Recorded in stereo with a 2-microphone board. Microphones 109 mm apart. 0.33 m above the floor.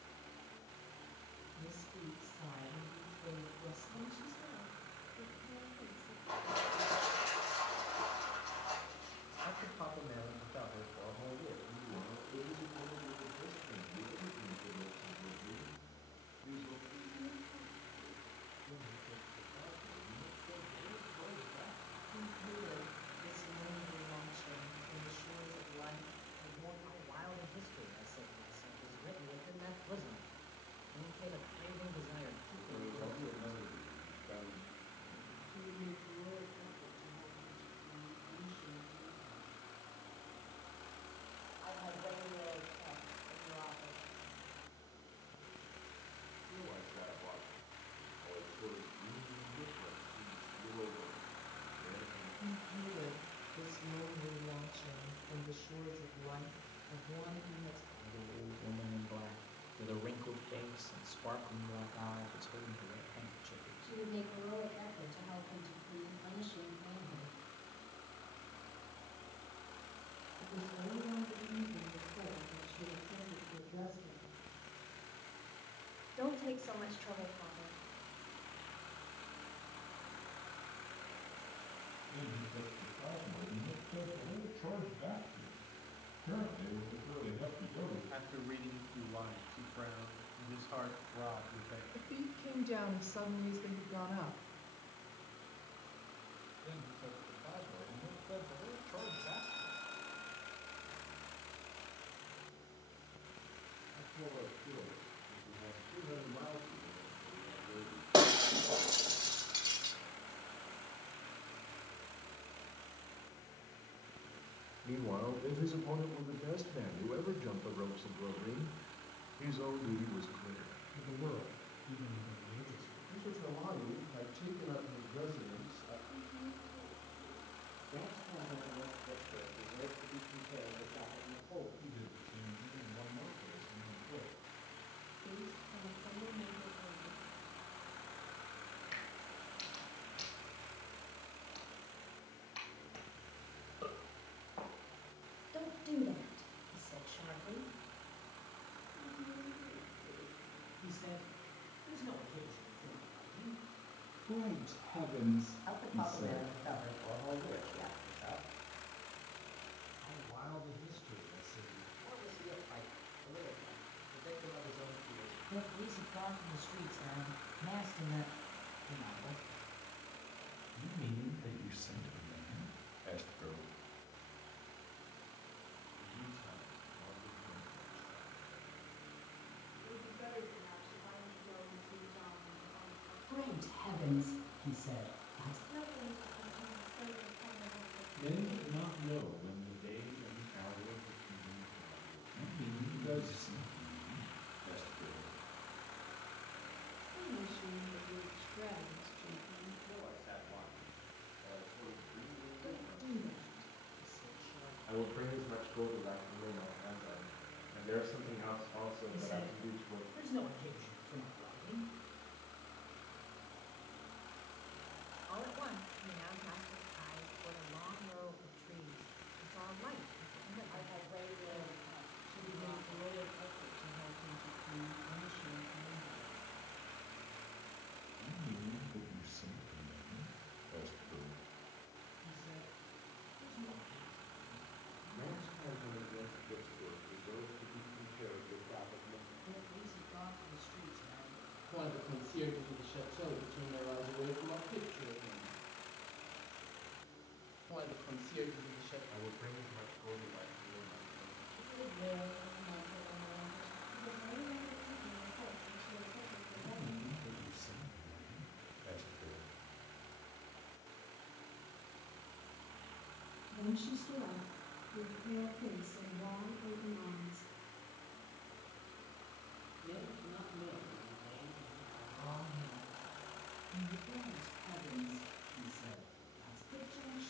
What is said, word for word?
Miss Speed sighed and became rustling as she said, "It really makes a After Papa Melon da reforma, o Luan, eis o comedor resplendente vencedor com bordões, frisou que bonita pecado, não poder voltar. Concluded this lonely launching from the shores of life was more like wild in history, I said to myself, was written within that bosom. Then came a craving desire to keep the world. To make world effort to help each one unshared out. I've had regular texts in your office. Eu achava ao sozinho reflexivo concluded this lonely launching from the shores of life of one who had the old woman in black with a wrinkled face and sparkling black eyes was holding a wet handkerchief. She would make heroic effort to help him to free unashamed manhood. It was only on the evening before that she had attempted to address him. Don't take so much trouble, Father. In his exercise wagon, Mick fed the whole charge back to him. Apparently, it was a fairly hefty dose. After reading a few lines, he frowned, and his heart throbbed with that. The beat came down as suddenly as they had gone up. Then he touched the plasmoid, and Mick fed the whole charge back to him. I call her Joyce, and she has three hundred miles from here, and we have babies. Meanwhile, Biff, his opponent, was the best man who ever jumped the ropes into a ring. His own duty was clear. For the world, even the religious one. Mister Trelawney had taken up his residence at... That's Continental Express deserves to be compared with that of Napoleon. He did the same thing and won more for his hand and foot. Based on a fundamental error. Don't do that, he said sharply. He said, there's no occasion for my fighting. Great heavens, After Papa Melon had felt her for a whole year, she asked herself. How wild a history, I said. Or was he a fighter, a little fighter, the victim of his own fears? The police had gone from the streets and massed in the, you know. You mean that you sent a man? Asked the girl. In due time, God will bring my child. It would be better, perhaps, if I were to go and see John on the Great heavens, he said. What? Nothing, Captain. So the Father wanted to... Men do not know when the day and the hour of the kingdom of God will come. You mean you guys sent a man? Asked the girl. I'm ashamed of your extravagance, J P. So I sat watching, while I sort of dreamed it away from... Don't do that, he said sharply. I will bring as much gold as I can lay my hands on. And there is something else also he that said, I can do toward... There's no occasion for my writing. All at once, he now cast his eyes toward a long row of trees and saw a light at the end of them. I've had regular texts. She would make heroic effort to help him to free unashamed manhood. You mean that you sent a man? Asked the girl. He said, there's no occasion for my writing. Grant's campaign against Vicksburg deserves to be compared with that of Napoleon. The police had gone from the streets and... Private concierges of the chateau to turn their eyes away from a picture of him. Private concierges of the chateau. I will bring as much gold as I can lay my hands on. She would have wailed and lamented and ruined herself. It was only on the evening before that she attempted to address him. You mean that you sent a man? Asked the girl. Then she stood up, with pale face and wide open arms. Men do not know when the day and the hour... Ah, no. Great heavens, he said. That's the judge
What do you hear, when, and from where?
1.6 s a woman speaking: 5° left (ahead or behind), 2 m
3.9 s a woman speaking: 30° left (ahead or behind), 1.0 m
6.3 s crushing: 60° left (ahead or behind), 3 m
9.4 s a man speaking: 35° left (ahead or behind), 1.3 m
11.7 s a man speaking: 45° left (ahead or behind), 2.5 m
16.9 s a woman speaking: 20° left (ahead or behind), 1.0 m
18.6 s a man speaking: 20° left (ahead or behind), 2.5 m
22.1 s a woman speaking: 10° left (ahead or behind), 1.9 m
26.8 s a man speaking: 25° right (ahead or behind), 1.0 m
32.6 s a man speaking: 20° left (ahead or behind), 1.2 m
35.5 s a woman speaking: 40° left (ahead or behind), 2.5 m
41.6 s a woman speaking: 35° left (ahead or behind), 1.6 m
46.5 s a man speaking: 35° left (ahead or behind), 2.5 m
52.4 s a woman speaking: 50° left (ahead or behind), 1.7 m
57.9 s a man speaking: centre (ahead or behind), 0.9 m
63.8 s a woman speaking: 50° left (ahead or behind), 2.5 m
70.4 s a woman speaking: 75° left (ahead or behind), 4 m
76.2 s a woman speaking: 10° left (ahead or behind), 1.3 m
82.1 s a man speaking: 55° left (ahead or behind), 4 m
88.1 s a man speaking: 20° right (ahead or behind), 1.2 m
91.9 s a woman speaking: 20° left (ahead or behind), 0.9 m
96.6 s a man speaking: 5° right (ahead or behind), 1.1 m
99.0 s a bell: 60° left (ahead or behind), 1.9 m
103.9 s a man speaking: 50° left (ahead or behind), 3 m
105.9 s a man speaking: 30° left (ahead or behind), 3 m
108.1 s breaking glass: 40° right (ahead or behind), 0.5 m
114.8 s a man speaking: 5° right (ahead or behind), 1.0 m
120.9 s a man speaking: 40° left (ahead or behind), 2.5 m
123.1 s a man speaking: 35° left (ahead or behind), 1.4 m
126.0 s a woman speaking: 10° left (ahead or behind), 0.9 m
127.9 s a man speaking: 70° left (ahead or behind), 3 m
131.8 s a man speaking: 40° left (ahead or behind), 2 m
135.2 s a woman speaking: 25° left (ahead or behind), 1.2 m
138.9 s a crack: 55° left (ahead or behind), 4 m
145.5 s a woman speaking: 15° left (ahead or behind), 1.9 m
148.9 s a woman speaking: 30° left (ahead or behind), 2 m
150.8 s a man speaking: 35° left (ahead or behind), 3 m
154.3 s a man speaking: 60° left (ahead or behind), 3.5 m
155.7 s a man speaking: 45° left (ahead or behind), 2 m
160.0 s a man speaking: 45° left (ahead or behind), 2.5 m
162.0 s a man speaking: 10° left (ahead or behind), 2 m
165.5 s a man speaking: 25° left (ahead or behind), 1.6 m
170.8 s a man speaking: 10° left (ahead or behind), 1.1 m
176.0 s a man speaking: 70° left (ahead or behind), 3.5 m
179.8 s a woman speaking: 60° left (ahead or behind), 2.5 m
183.3 s a man speaking: 45° left (ahead or behind), 2.5 m
185.7 s a woman speaking: 25° left (ahead or behind), 3 m
188.2 s a man speaking: 65° left (ahead or behind), 4 m
192.3 s a man speaking: 70° left (ahead or behind), 3 m
197.2 s a woman speaking: 10° right (ahead or behind), 1.0 m
199.9 s a man speaking: 40° left (ahead or behind), 2.5 m
202.6 s a woman speaking: 30° left (ahead or behind), 1.6 m
204.9 s a man speaking: 45° left (ahead or behind), 1.7 m
209.1 s a man speaking: 30° left (ahead or behind), 1.3 m
215.3 s a woman speaking: centre (ahead or behind), 0.9 m
220.7 s a woman speaking: 25° right (ahead or behind), 1.1 m
222.3 s a woman speaking: 5° right (ahead or behind), 1.8 m
228.2 s a man speaking: 30° right (ahead or behind), 0.9 m
232.2 s a man speaking: 45° left (ahead or behind), 4 m
235.2 s a man speaking: 70° left (ahead or behind), 4 m
239.4 s a man speaking: centre (ahead or behind), 2 m
241.7 s a woman speaking: 60° left (ahead or behind), 3 m
247.7 s a woman speaking: 35° left (ahead or behind), 1.1 m
249.1 s a man speaking: 5° left (ahead or behind), 2 m
251.5 s a woman speaking: 50° left (ahead or behind), 2.5 m
253.9 s a woman speaking: 55° left (ahead or behind), 2.5 m
256.6 s a man speaking: 25° right (ahead or behind), 1.4 m
263.5 s a woman speaking: 60° left (ahead or behind), 2.5 m
269.8 s a man speaking: 70° left (ahead or behind), 3.5 m
272.2 s a woman speaking: 40° left (ahead or behind), 1.8 m
274.1 s a man speaking: 50° left (ahead or behind), 3.5 m